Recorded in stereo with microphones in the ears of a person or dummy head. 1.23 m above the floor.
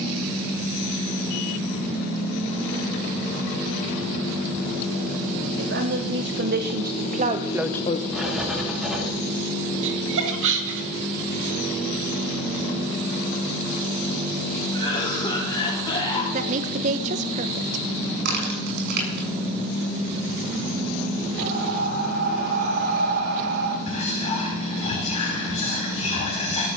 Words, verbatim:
Under these conditions, cloud floats over. That makes the day just perfect.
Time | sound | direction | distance
5.6 | a woman speaking | 60° right (ahead or behind) | 3.5 m
8.1 | writing | centre (ahead or behind) | 2.5 m
9.8 | laughter | 75° right (ahead or behind) | 1.4 m
14.7 | a cough | 25° left (ahead or behind) | 3.5 m
16.3 | a woman speaking | 40° right (ahead or behind) | 1.0 m
18.2 | a crack | 60° right (ahead or behind) | 7 m
21.4 | breathing | 55° right (ahead or behind) | 3.5 m
23.9 | whispering | 40° left (ahead or behind) | 5 m